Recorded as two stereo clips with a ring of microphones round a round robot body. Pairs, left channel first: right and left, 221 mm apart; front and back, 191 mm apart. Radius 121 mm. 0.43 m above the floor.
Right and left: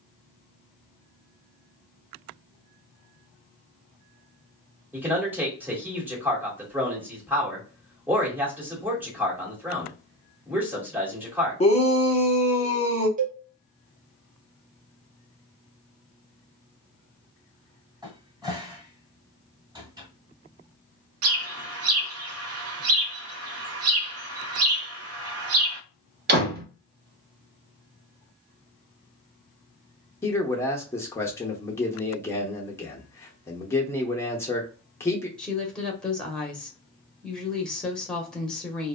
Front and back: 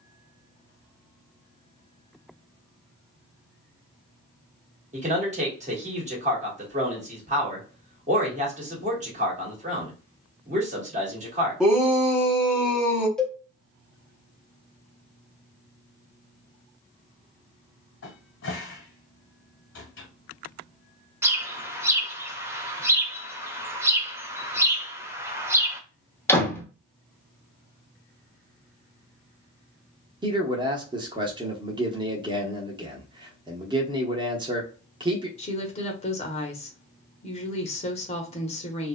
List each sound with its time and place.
4.9 s a man speaking: 165° left, 1.6 m
11.6 s a shout: 100° right, 1.2 m
13.2 s a cowbell: 85° left, 1.0 m
18.0 s a cupboard door: 15° left, 1.1 m
21.2 s a bird: 105° left, 0.7 m
26.3 s a door slam: 75° left, 1.0 m
30.2 s a man speaking: 155° right, 0.8 m
35.4 s a woman speaking: 5° right, 0.8 m